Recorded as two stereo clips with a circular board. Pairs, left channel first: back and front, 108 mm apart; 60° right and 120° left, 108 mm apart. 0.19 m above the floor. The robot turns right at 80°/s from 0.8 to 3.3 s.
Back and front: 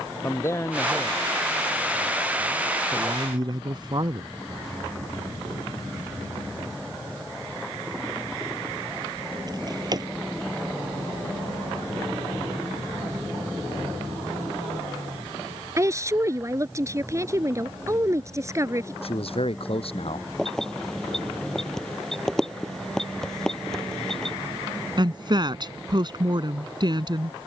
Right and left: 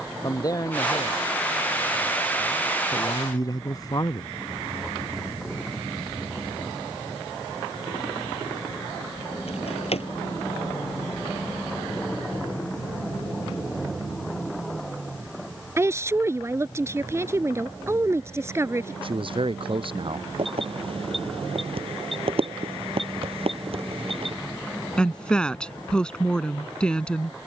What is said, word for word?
from there in the hood. So why need I go farther? I assure you, I looked into your pantry window only to discover if you... She was very close now. And fat, post-mortem, Danton.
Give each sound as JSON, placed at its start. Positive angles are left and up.
{"t": 0.2, "sound": "a man speaking", "azimuth_deg": -115}
{"t": 2.9, "sound": "a man speaking", "azimuth_deg": -55}
{"t": 9.5, "sound": "a drawer", "azimuth_deg": -50}
{"t": 15.8, "sound": "a woman speaking", "azimuth_deg": 60}
{"t": 19.0, "sound": "a man speaking", "azimuth_deg": 155}
{"t": 20.4, "sound": "keys jangling", "azimuth_deg": 95}
{"t": 25.0, "sound": "a woman speaking", "azimuth_deg": 20}